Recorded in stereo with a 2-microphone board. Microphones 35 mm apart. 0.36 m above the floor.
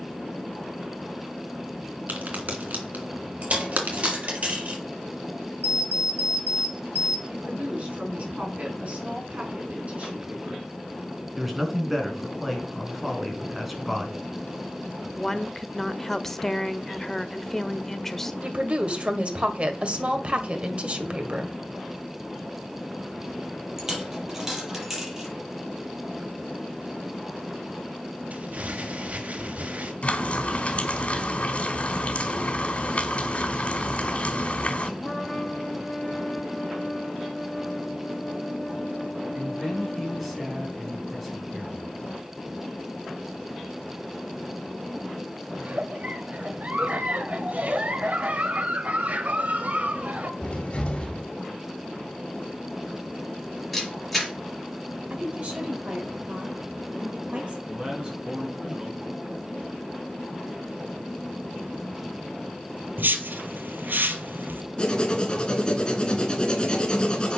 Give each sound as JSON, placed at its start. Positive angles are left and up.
{"t": 2.1, "sound": "a crack", "side_deg": -55, "distance_m": 2.5}
{"t": 3.4, "sound": "a dropped coin", "side_deg": -45, "distance_m": 4.0}
{"t": 5.6, "sound": "an alarm clock", "side_deg": -75, "distance_m": 2.0}
{"t": 7.3, "sound": "a woman speaking", "side_deg": -45, "distance_m": 4.0}
{"t": 11.3, "sound": "a man speaking", "side_deg": 0, "distance_m": 3.0}
{"t": 15.2, "sound": "a woman speaking", "side_deg": 10, "distance_m": 0.8}
{"t": 18.4, "sound": "a woman speaking", "side_deg": -35, "distance_m": 1.4}
{"t": 23.8, "sound": "a dropped coin", "side_deg": -10, "distance_m": 4.0}
{"t": 28.3, "sound": "crumpling", "side_deg": -55, "distance_m": 2.5}
{"t": 30.0, "sound": "frying", "side_deg": 40, "distance_m": 1.8}
{"t": 35.0, "sound": "a trumpet", "side_deg": 20, "distance_m": 4.5}
{"t": 39.3, "sound": "a man speaking", "side_deg": 0, "distance_m": 3.5}
{"t": 45.6, "sound": "a giggle", "side_deg": -50, "distance_m": 1.1}
{"t": 50.4, "sound": "a cupboard door", "side_deg": 40, "distance_m": 1.9}
{"t": 53.7, "sound": "a camera shutter", "side_deg": 5, "distance_m": 5.5}
{"t": 55.1, "sound": "a woman speaking", "side_deg": -40, "distance_m": 1.8}
{"t": 57.7, "sound": "a man speaking", "side_deg": -20, "distance_m": 4.0}
{"t": 63.0, "sound": "a whoosh", "side_deg": -80, "distance_m": 1.4}
{"t": 64.8, "sound": "writing", "side_deg": 30, "distance_m": 2.0}